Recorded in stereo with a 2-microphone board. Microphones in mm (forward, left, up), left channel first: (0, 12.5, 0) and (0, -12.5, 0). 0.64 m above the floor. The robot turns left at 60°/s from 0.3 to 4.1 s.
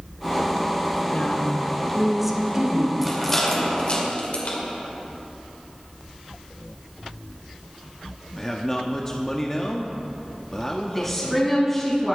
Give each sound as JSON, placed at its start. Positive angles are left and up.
{"t": 1.1, "sound": "a woman speaking", "azimuth_deg": 60, "distance_m": 1.4}
{"t": 3.0, "sound": "a rattle", "side_deg": -5, "distance_m": 2.5}
{"t": 8.4, "sound": "a man speaking", "side_deg": 15, "distance_m": 0.9}
{"t": 10.9, "sound": "a woman speaking", "side_deg": 10, "distance_m": 4.5}